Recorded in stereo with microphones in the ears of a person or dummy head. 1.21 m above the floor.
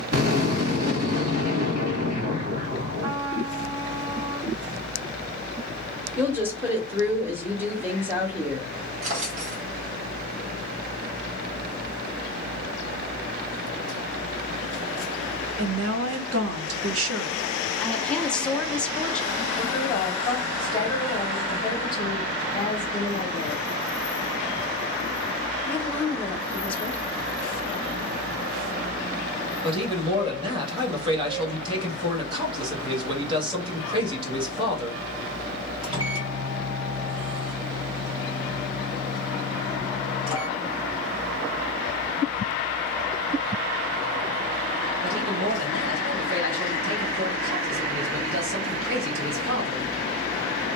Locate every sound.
0.1 s an explosion: 60° right (ahead or behind), 1.9 m
3.0 s a trumpet: 65° right (ahead or behind), 1.7 m
6.2 s a woman speaking: 15° right (ahead or behind), 0.9 m
9.0 s a drawer: 45° right (ahead or behind), 0.8 m
15.6 s a woman speaking: 80° right, 0.7 m
17.8 s a woman speaking: 5° left (ahead or behind), 0.5 m
19.6 s a woman speaking: 20° left (ahead or behind), 0.9 m
25.6 s a woman speaking: 15° left (ahead or behind), 0.8 m
29.6 s a man speaking: 25° right (ahead or behind), 1.3 m
35.8 s a microwave: 30° right (ahead or behind), 1.3 m
45.0 s a man speaking: 70° right (ahead or behind), 1.9 m